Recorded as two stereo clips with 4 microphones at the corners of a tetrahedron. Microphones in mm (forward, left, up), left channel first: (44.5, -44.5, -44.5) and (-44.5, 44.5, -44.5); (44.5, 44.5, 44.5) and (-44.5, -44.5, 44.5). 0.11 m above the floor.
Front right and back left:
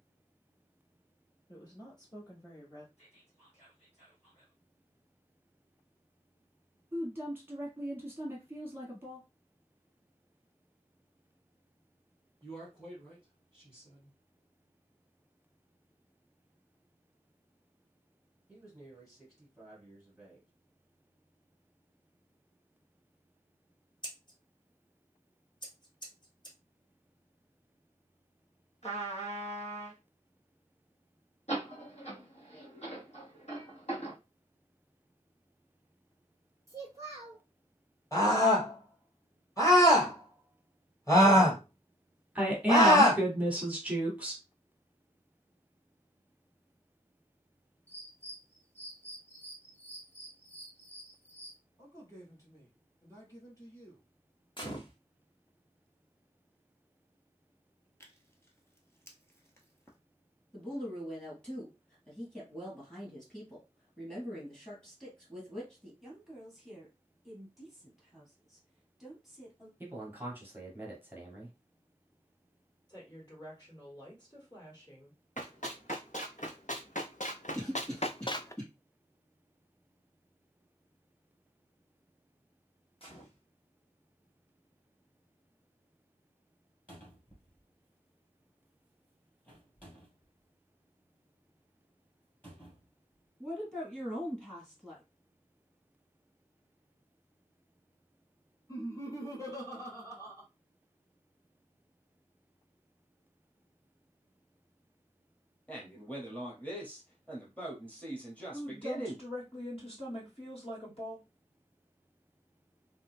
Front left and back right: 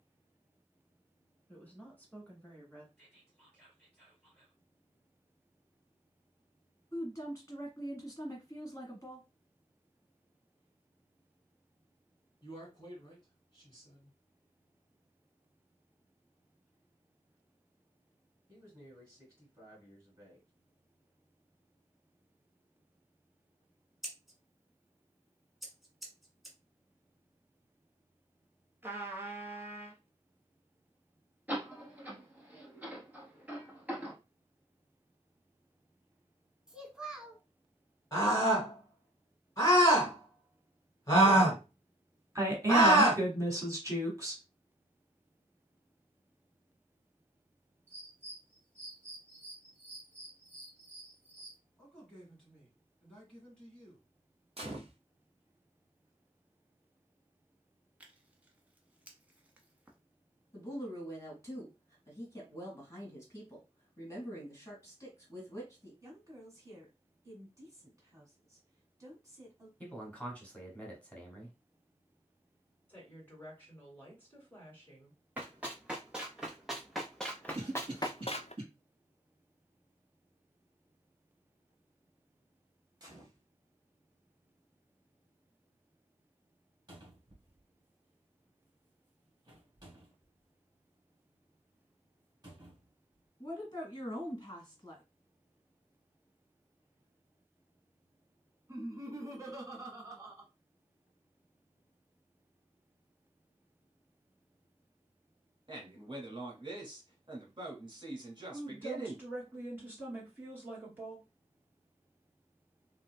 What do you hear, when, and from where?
1.5 s a woman speaking: 25° right, 1.5 m
3.0 s whispering: 40° right, 2 m
6.9 s a woman speaking: 80° left, 1.1 m
12.4 s a man speaking: 20° left, 2.0 m
18.5 s a man speaking: 145° right, 1.7 m
24.0 s scissors: 45° right, 1.1 m
28.8 s a trumpet: 65° right, 0.9 m
31.5 s a door slam: 60° right, 1.8 m
36.7 s a child speaking: 145° left, 0.7 m
38.1 s a scream: straight ahead, 2.0 m
42.4 s a woman speaking: 160° right, 1.4 m
47.9 s a bird: 30° right, 1.3 m
51.8 s a man speaking: 30° right, 1.6 m
54.6 s a gunshot: 95° right, 1.0 m
58.0 s tearing paper: 70° right, 0.8 m
60.5 s a woman speaking: 35° left, 1.7 m
66.0 s a woman speaking: 140° right, 1.6 m
69.8 s a man speaking: 105° left, 1.1 m
72.9 s a woman speaking: 20° right, 2 m
75.4 s running footsteps: 55° right, 1.9 m; by 78.5 s 25° left, 0.5 m
77.5 s a cough: 115° right, 2.5 m
83.0 s a gunshot: 80° right, 1.5 m
86.9 s a cupboard door: 110° right, 1.9 m
93.4 s a woman speaking: 35° left, 1.5 m
98.7 s laughter: 90° right, 1.2 m
105.7 s a man speaking: 115° right, 1.5 m
108.5 s a woman speaking: 65° right, 2.5 m